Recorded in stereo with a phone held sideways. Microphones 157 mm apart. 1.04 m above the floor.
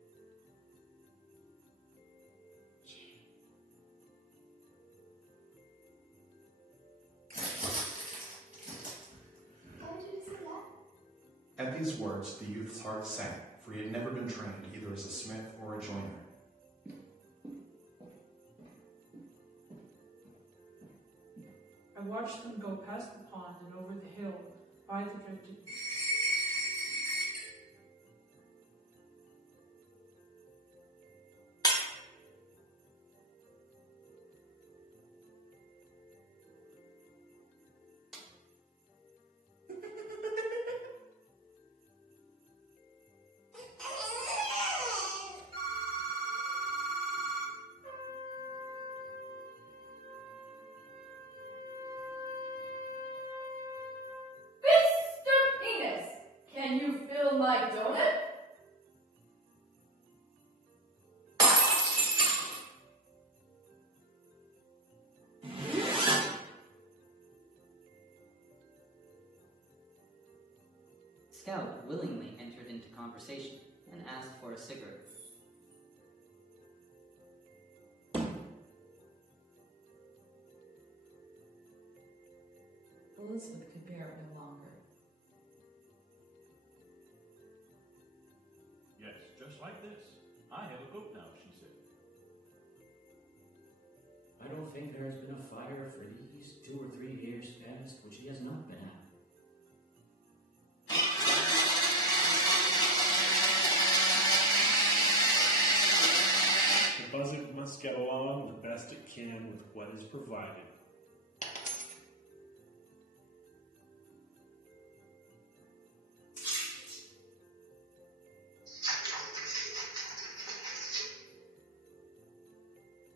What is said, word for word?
At these words, the youth's heart sank, for he had never been trained either as a smith or a joiner. I watched them go past the pond and over the hill, by the drifted... Can you fill my donut? Scout willingly entered into conversation and asked for a cigarette. Elizabeth could bear it no longer. Yes, just like this. I have a goat now, she said. I don't think there has been a fire for these two or three years past which he has not been at. The buzzard must get along the best it can with what is provided.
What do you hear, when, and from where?
2.8 s whispering: 50° left (ahead or behind), 0.9 m
7.3 s crumpling: 55° right (ahead or behind), 2.5 m
11.6 s a man speaking: 5° right (ahead or behind), 1.7 m
16.9 s footsteps: 10° right (ahead or behind), 1.2 m; by 21.6 s 45° right (ahead or behind), 4 m
21.9 s a woman speaking: 25° right (ahead or behind), 2.5 m
25.7 s a bell: 20° left (ahead or behind), 2.0 m
27.3 s a clink: 75° right (ahead or behind), 1.2 m
31.6 s breaking glass: 25° left (ahead or behind), 0.6 m
38.1 s a snare drum: centre (ahead or behind), 0.7 m
39.7 s laughter: 65° right (ahead or behind), 0.9 m
43.5 s a baby crying: 5° left (ahead or behind), 0.9 m
45.5 s a phone ringing: 35° right (ahead or behind), 1.5 m
47.8 s a trumpet: 60° right (ahead or behind), 2 m
54.6 s a shout: 15° right (ahead or behind), 2.5 m
61.4 s breaking glass: 25° right (ahead or behind), 1.2 m
65.4 s a zipper: 35° right (ahead or behind), 0.8 m
71.3 s a man speaking: centre (ahead or behind), 0.9 m
75.0 s keys jangling: 10° left (ahead or behind), 1.4 m
78.1 s a thud: 35° right (ahead or behind), 0.9 m
83.2 s a woman speaking: 70° right (ahead or behind), 1.0 m
89.0 s a man speaking: 25° right (ahead or behind), 1.0 m
94.4 s a man speaking: 70° left (ahead or behind), 0.9 m
100.9 s a blender: 25° left (ahead or behind), 0.8 m
107.0 s a man speaking: 60° left (ahead or behind), 0.6 m
111.4 s a dropped coin: 50° left (ahead or behind), 0.5 m
116.4 s a splash: 10° right (ahead or behind), 1.9 m
118.7 s scissors: 25° right (ahead or behind), 0.8 m